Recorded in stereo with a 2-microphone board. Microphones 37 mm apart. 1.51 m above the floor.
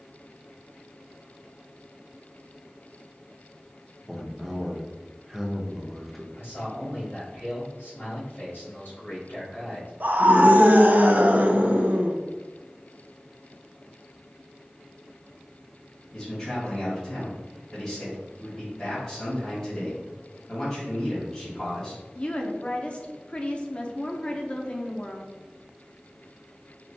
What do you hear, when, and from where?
4.1 s a man speaking: 5° left (ahead or behind), 0.7 m
6.3 s a man speaking: 85° left, 2.0 m
10.0 s a scream: 55° right (ahead or behind), 0.5 m
16.1 s a man speaking: 35° left (ahead or behind), 1.5 m
22.1 s a woman speaking: 35° left (ahead or behind), 0.6 m